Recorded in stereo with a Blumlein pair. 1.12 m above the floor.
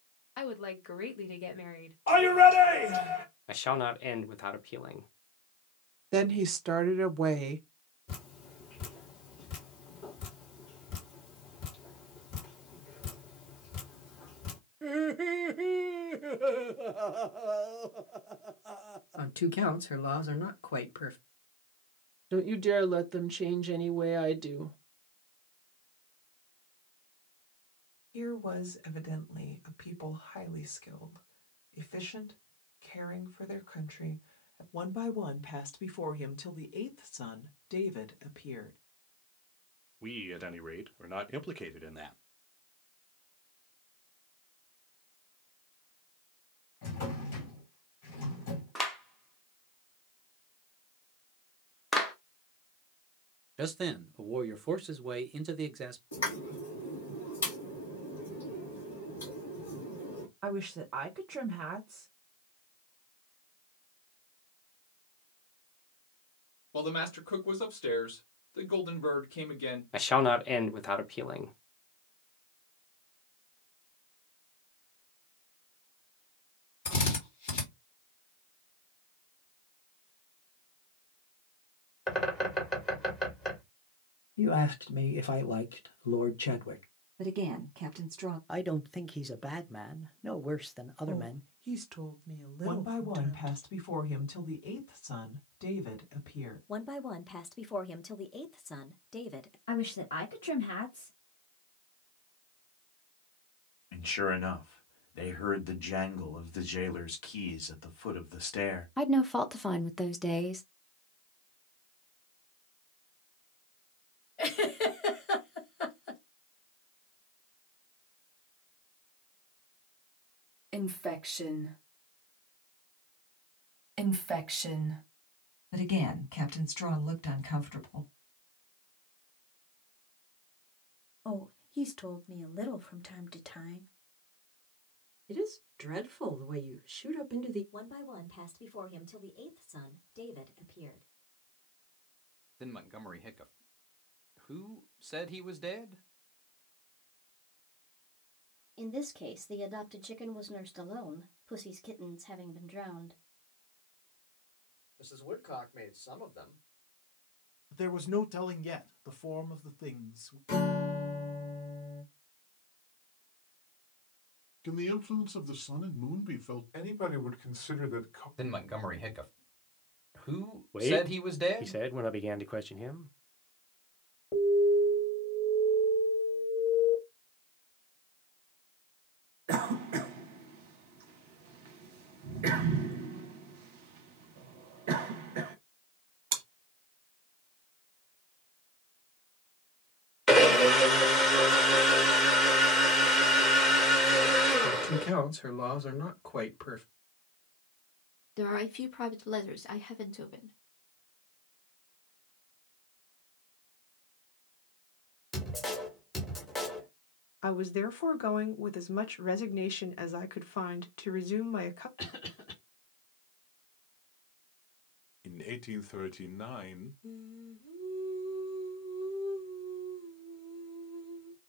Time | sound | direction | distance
0.4 | a woman speaking | 45° left | 1.0 m
2.1 | a shout | 50° left | 1.6 m
3.5 | a man speaking | 45° left | 0.5 m
6.1 | a woman speaking | 30° right | 0.6 m
8.1 | dripping | 45° left | 1.4 m
14.8 | laughter | 15° right | 0.5 m
19.2 | a man speaking | 65° left | 0.7 m
22.3 | a woman speaking | 25° right | 0.7 m
28.1 | a woman speaking | 65° left | 1.5 m
34.7 | a woman speaking | 45° left | 1.0 m
40.0 | a man speaking | 5° right | 0.7 m
46.8 | a drawer | 55° left | 1.9 m
48.8 | a clap | 5° left | 0.8 m
53.6 | a man speaking | 25° right | 0.6 m
56.1 | a pop | 70° left | 1.3 m
60.4 | a woman speaking | 30° right | 0.7 m
66.7 | a man speaking | 55° left | 1.4 m
69.9 | a man speaking | 25° left | 0.7 m
76.8 | a drill | 60° left | 1.7 m
82.1 | a bird | 10° left | 1.2 m
84.4 | a man speaking | 70° left | 0.8 m
87.2 | a woman speaking | 45° right | 0.7 m
88.5 | a man speaking | straight ahead | 0.5 m
91.1 | a woman speaking | 25° right | 0.8 m
92.6 | a woman speaking | 50° left | 1.8 m
96.7 | a woman speaking | 15° left | 0.6 m
99.7 | a woman speaking | 70° left | 0.9 m
103.9 | a man speaking | 50° left | 1.2 m
109.0 | a woman speaking | 5° left | 0.7 m
114.4 | a giggle | 35° left | 1.5 m
120.7 | a woman speaking | 20° right | 1.1 m
124.0 | a woman speaking | 15° right | 1.3 m
125.7 | a woman speaking | 50° left | 2.0 m
131.2 | a woman speaking | 20° left | 1.0 m
135.3 | a woman speaking | 25° right | 1.2 m
137.7 | a woman speaking | 55° left | 1.8 m
142.6 | a man speaking | 10° right | 0.8 m
148.8 | a woman speaking | 5° right | 0.9 m
155.0 | a man speaking | 55° left | 1.6 m
157.7 | a man speaking | 45° left | 0.9 m
160.5 | a guitar | 45° left | 1.5 m
164.6 | a man speaking | 40° left | 1.0 m
166.7 | a man speaking | 60° left | 1.7 m
168.4 | a man speaking | straight ahead | 1.3 m
170.7 | a man speaking | straight ahead | 0.5 m
174.3 | an alarm | 25° left | 1.3 m
179.5 | a cough | 55° right | 0.7 m
186.3 | chewing | 45° right | 0.7 m
190.3 | a blender | 5° left | 1.1 m
194.6 | a man speaking | 40° left | 1.5 m
198.4 | a woman speaking | 45° left | 0.9 m
205.3 | a man speaking | 10° left | 1.1 m
207.4 | a woman speaking | 55° left | 0.7 m
212.0 | a cough | 55° left | 1.9 m
215.2 | a man speaking | 30° left | 0.7 m
217.0 | singing | 45° left | 1.6 m